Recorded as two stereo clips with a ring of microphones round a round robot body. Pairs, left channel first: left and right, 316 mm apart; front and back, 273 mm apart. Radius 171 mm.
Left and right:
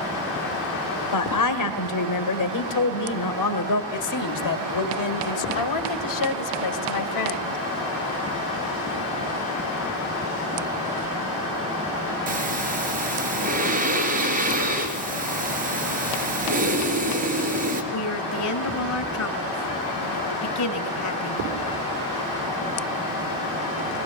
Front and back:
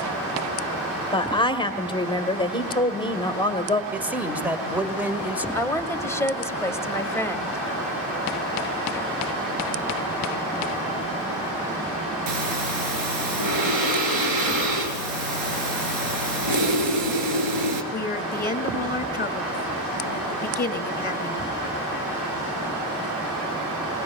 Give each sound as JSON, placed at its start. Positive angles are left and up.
{"t": 1.1, "sound": "a woman speaking", "azimuth_deg": 70, "distance_m": 1.8}
{"t": 3.9, "sound": "a man speaking", "azimuth_deg": 95, "distance_m": 2.0}
{"t": 5.5, "sound": "a woman speaking", "azimuth_deg": 80, "distance_m": 2.0}
{"t": 12.3, "sound": "breathing", "azimuth_deg": -155, "distance_m": 3.5}
{"t": 17.9, "sound": "a woman speaking", "azimuth_deg": 55, "distance_m": 2.0}